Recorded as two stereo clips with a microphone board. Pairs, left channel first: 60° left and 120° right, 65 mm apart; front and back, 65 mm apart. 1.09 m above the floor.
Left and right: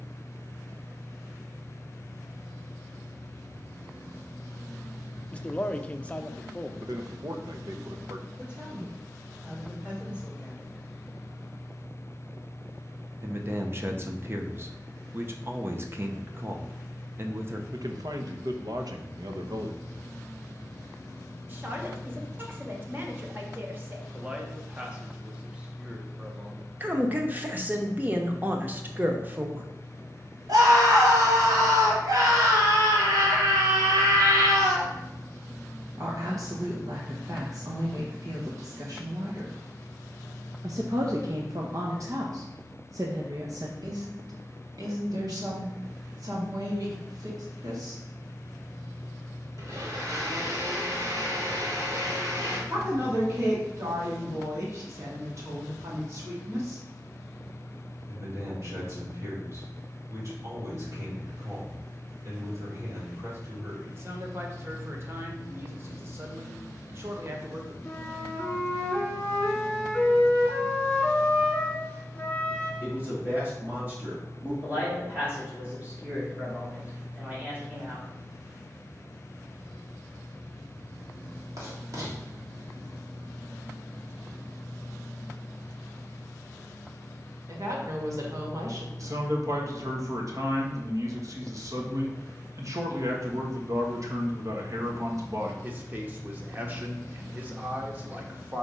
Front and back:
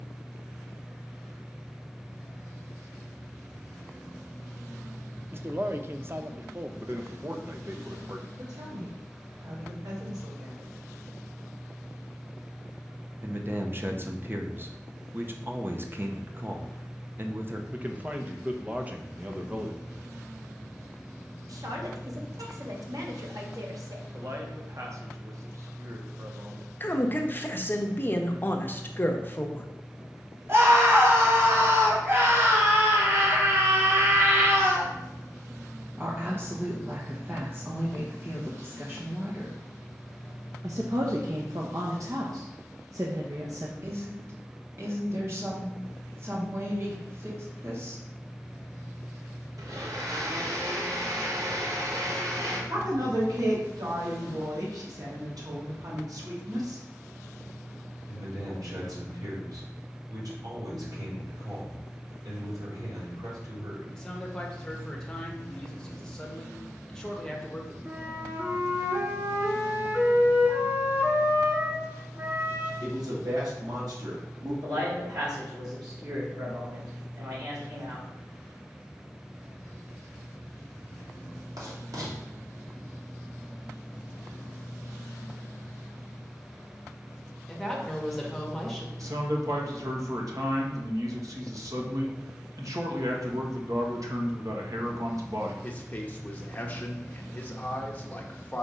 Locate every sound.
5.3 s a man speaking: 130° left, 0.5 m
6.8 s a man speaking: 130° right, 0.7 m
8.4 s a woman speaking: 170° left, 3.5 m
13.2 s a man speaking: 145° right, 0.7 m
17.7 s a man speaking: 110° right, 0.7 m
21.5 s a woman speaking: 175° right, 1.4 m
24.1 s a man speaking: 175° left, 1.0 m
26.8 s a woman speaking: 60° right, 0.9 m
30.5 s a scream: 130° right, 1.9 m
36.0 s a woman speaking: 135° right, 1.2 m
40.6 s a woman speaking: 150° right, 0.8 m
43.8 s a woman speaking: 135° right, 2 m
49.6 s a blender: 155° right, 2.0 m
52.7 s a woman speaking: 160° right, 2.5 m
58.1 s a man speaking: 160° right, 3 m
64.0 s a man speaking: 80° right, 1.3 m
67.8 s a flute: 130° left, 1.7 m
72.8 s a man speaking: straight behind, 2.5 m
74.6 s a man speaking: 175° left, 2.5 m
81.6 s writing: 155° right, 1.8 m
87.5 s a woman speaking: 85° right, 1.4 m
89.0 s a man speaking: 150° right, 1.4 m
95.6 s a man speaking: 65° right, 1.0 m